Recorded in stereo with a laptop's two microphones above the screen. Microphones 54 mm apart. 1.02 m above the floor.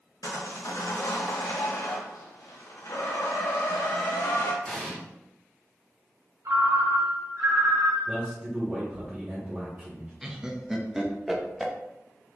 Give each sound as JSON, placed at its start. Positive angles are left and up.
{"t": 0.2, "sound": "sawing", "side_deg": 70, "distance_m": 0.6}
{"t": 4.6, "sound": "an explosion", "side_deg": 25, "distance_m": 1.9}
{"t": 6.5, "sound": "a ringtone", "side_deg": -65, "distance_m": 0.9}
{"t": 8.1, "sound": "a man speaking", "side_deg": -20, "distance_m": 1.0}
{"t": 10.2, "sound": "laughter", "side_deg": -10, "distance_m": 0.5}